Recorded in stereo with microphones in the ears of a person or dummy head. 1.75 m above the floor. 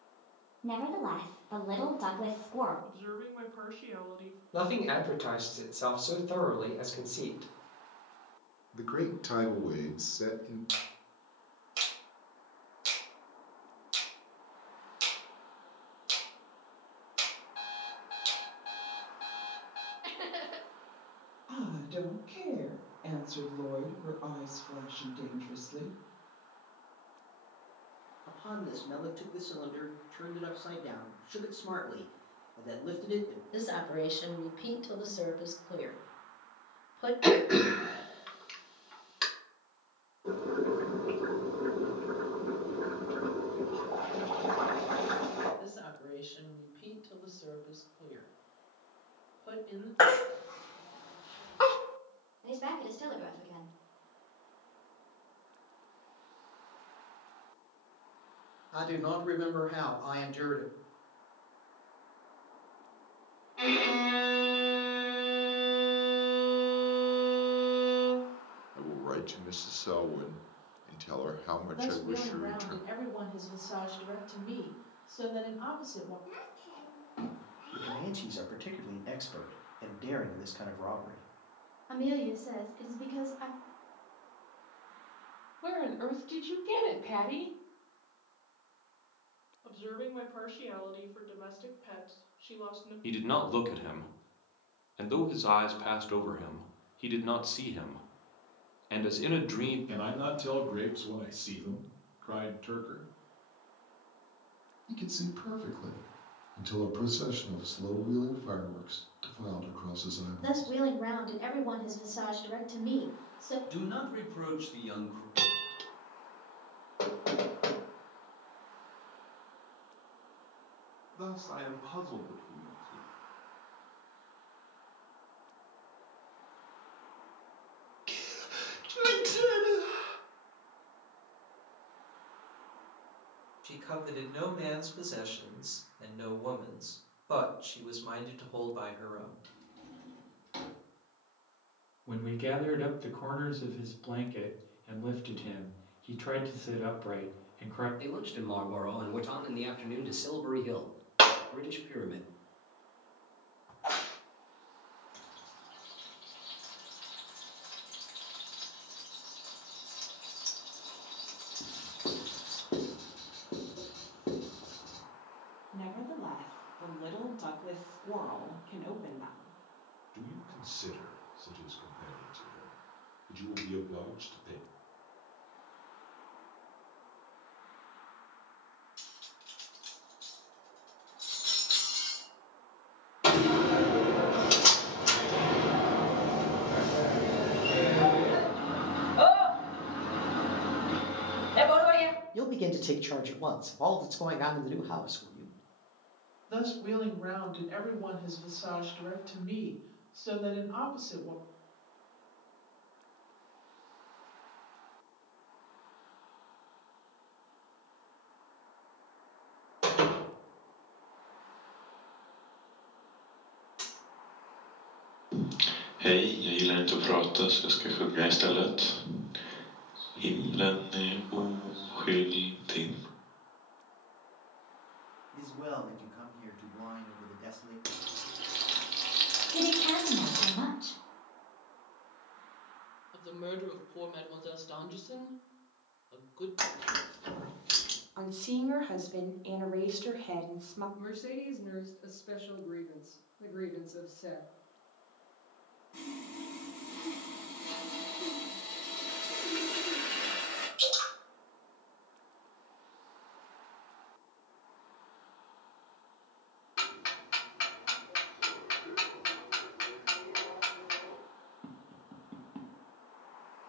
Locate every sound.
0.6 s a woman speaking: centre (ahead or behind), 0.6 m
2.8 s a woman speaking: 55° right (ahead or behind), 0.5 m
4.5 s a man speaking: 25° left (ahead or behind), 1.1 m
8.7 s a man speaking: 55° left (ahead or behind), 0.7 m
10.7 s a finger snap: 80° right, 0.8 m
17.6 s an alarm clock: 40° left (ahead or behind), 1.2 m
20.0 s laughter: 25° right (ahead or behind), 0.6 m
21.5 s a woman speaking: 10° right (ahead or behind), 0.9 m
28.3 s a man speaking: 30° left (ahead or behind), 0.7 m
33.5 s a woman speaking: 50° left (ahead or behind), 0.9 m
37.2 s throat clearing: 5° left (ahead or behind), 1.5 m
40.2 s boiling: 10° right (ahead or behind), 1.6 m
45.6 s a woman speaking: 20° left (ahead or behind), 1.6 m
50.0 s a baby crying: 15° left (ahead or behind), 0.7 m
52.4 s a woman speaking: 40° right (ahead or behind), 0.9 m
58.7 s a man speaking: 65° left (ahead or behind), 0.8 m
63.6 s a violin: 5° right (ahead or behind), 2.0 m
68.8 s a man speaking: 75° left (ahead or behind), 0.5 m
71.8 s a woman speaking: 15° left (ahead or behind), 1.1 m
76.3 s a child speaking: 45° left (ahead or behind), 0.7 m
77.7 s a man speaking: 10° left (ahead or behind), 0.6 m
81.9 s a woman speaking: 5° left (ahead or behind), 1.2 m
85.6 s a woman speaking: 10° left (ahead or behind), 0.9 m
89.6 s a woman speaking: 25° left (ahead or behind), 1.3 m
93.0 s a man speaking: 55° left (ahead or behind), 0.7 m
99.9 s a man speaking: 45° right (ahead or behind), 1.3 m
104.9 s a man speaking: 20° right (ahead or behind), 1.6 m
110.4 s a woman speaking: 15° left (ahead or behind), 1.3 m
113.7 s a man speaking: 50° left (ahead or behind), 0.9 m
115.3 s a bell: 35° right (ahead or behind), 0.5 m
117.0 s knocking: 55° left (ahead or behind), 0.9 m
121.2 s a man speaking: 30° right (ahead or behind), 1.7 m
128.1 s a sneeze: 50° right (ahead or behind), 0.6 m
133.6 s a man speaking: 60° right (ahead or behind), 0.8 m
139.4 s a drawer: 30° right (ahead or behind), 1.6 m
142.1 s a man speaking: 15° left (ahead or behind), 1.2 m
148.0 s a man speaking: 10° left (ahead or behind), 1.5 m
151.2 s breaking glass: 30° right (ahead or behind), 1.3 m
153.7 s a crack: 10° left (ahead or behind), 0.5 m
155.1 s frying: 20° right (ahead or behind), 1.8 m
161.6 s writing: 25° left (ahead or behind), 0.7 m
165.7 s a woman speaking: 35° left (ahead or behind), 1.2 m
170.1 s a man speaking: 50° right (ahead or behind), 0.7 m
173.6 s a finger snap: 10° left (ahead or behind), 0.8 m
179.0 s cutlery clinking: 20° left (ahead or behind), 1.7 m
183.2 s a door slam: 25° left (ahead or behind), 0.7 m
187.9 s a shout: 40° left (ahead or behind), 1.3 m
192.3 s a man speaking: 15° left (ahead or behind), 0.6 m
196.5 s a woman speaking: 15° right (ahead or behind), 1.5 m
209.8 s a door slam: 40° right (ahead or behind), 0.9 m
213.8 s a dropped coin: 25° right (ahead or behind), 1.5 m
215.3 s singing: centre (ahead or behind), 1.5 m
225.3 s a man speaking: 45° right (ahead or behind), 1.3 m
227.8 s frying: 45° right (ahead or behind), 0.7 m
229.5 s a woman speaking: 10° left (ahead or behind), 0.7 m
233.1 s a woman speaking: 40° left (ahead or behind), 1.0 m
236.6 s crushing: 25° right (ahead or behind), 0.8 m
238.2 s a woman speaking: 70° right (ahead or behind), 0.7 m
241.0 s a woman speaking: 50° left (ahead or behind), 0.5 m
245.9 s sawing: 45° left (ahead or behind), 1.1 m
250.8 s dripping: 45° right (ahead or behind), 1.0 m
256.8 s ticking: 50° left (ahead or behind), 0.7 m
261.6 s tapping: 10° right (ahead or behind), 0.5 m